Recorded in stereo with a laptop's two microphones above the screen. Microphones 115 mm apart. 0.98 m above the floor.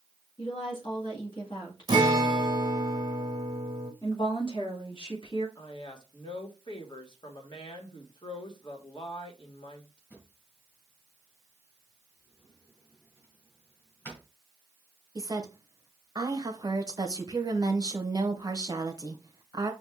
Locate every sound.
0.4 s a woman speaking: 45° left (ahead or behind), 1.9 m
1.9 s a guitar: 35° right (ahead or behind), 1.3 m
4.0 s a woman speaking: 45° left (ahead or behind), 2 m
5.6 s a woman speaking: 40° left (ahead or behind), 1.6 m
10.1 s a drawer: 20° left (ahead or behind), 3 m
15.2 s a woman speaking: 35° right (ahead or behind), 0.9 m